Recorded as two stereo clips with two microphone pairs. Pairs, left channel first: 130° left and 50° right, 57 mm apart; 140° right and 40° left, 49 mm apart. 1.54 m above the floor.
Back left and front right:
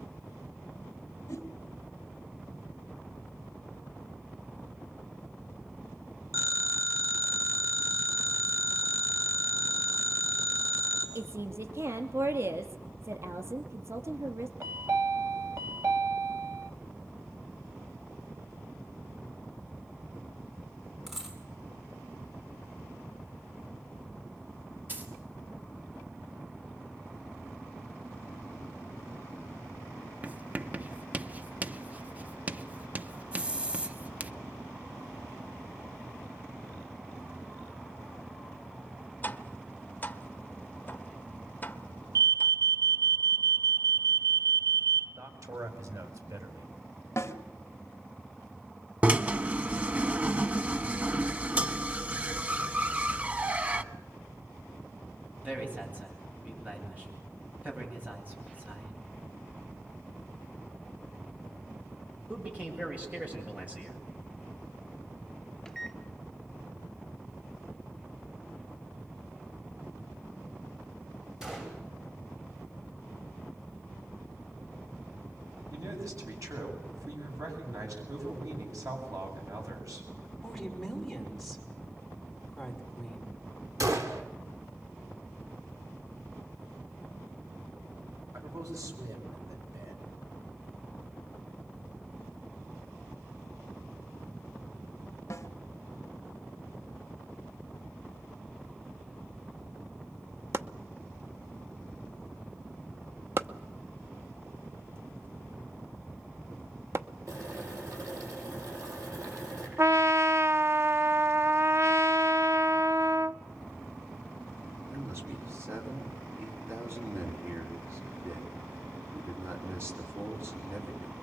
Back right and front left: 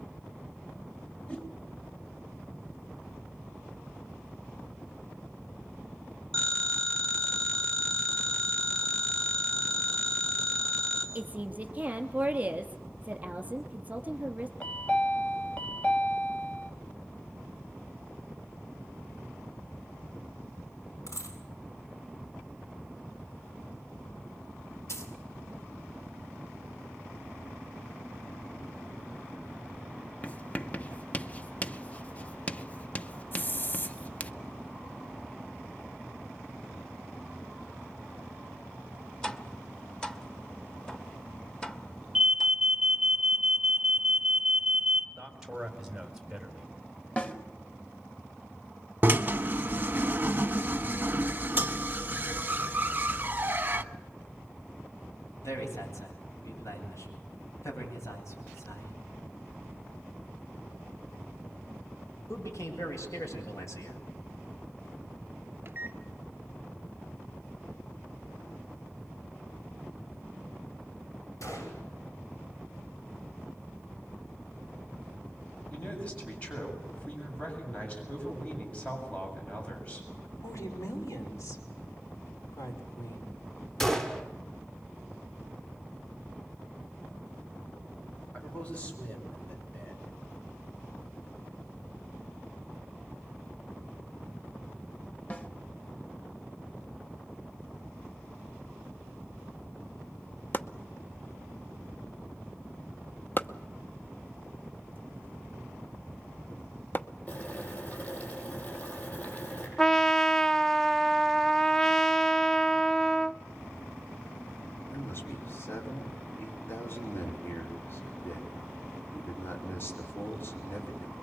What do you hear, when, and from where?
1.3 s a whoosh: 160° left, 3 m
6.3 s a phone ringing: 65° right, 3 m
11.2 s a woman speaking: 20° right, 3 m
14.6 s a chime: 80° right, 2.5 m
21.1 s a dropped coin: 135° right, 7.5 m
24.9 s a dropped coin: 110° right, 4.5 m
30.2 s writing: 100° right, 0.6 m
33.3 s a hiss: 115° right, 1.8 m
39.2 s tapping: 155° left, 1.2 m
42.1 s an alarm: 40° right, 0.7 m
45.2 s a man speaking: 40° right, 4.5 m
47.2 s a snare drum: 160° left, 2.5 m
49.0 s a drill: straight ahead, 1.1 m
55.4 s a man speaking: 115° right, 9.5 m
62.3 s a man speaking: 120° right, 7.5 m
65.7 s a microwave: 55° left, 0.6 m
71.4 s a gunshot: 130° right, 9.5 m
75.7 s a man speaking: 75° right, 7.5 m
80.4 s a woman speaking: 145° right, 5.5 m
83.8 s a gunshot: 55° right, 2.5 m
88.3 s a man speaking: 75° right, 6.5 m
95.3 s a snare drum: 160° left, 2 m
100.5 s chopping: 95° right, 0.9 m
107.3 s boiling: 80° right, 9.5 m
109.8 s a trumpet: 60° right, 0.5 m
114.9 s a man speaking: 95° right, 5 m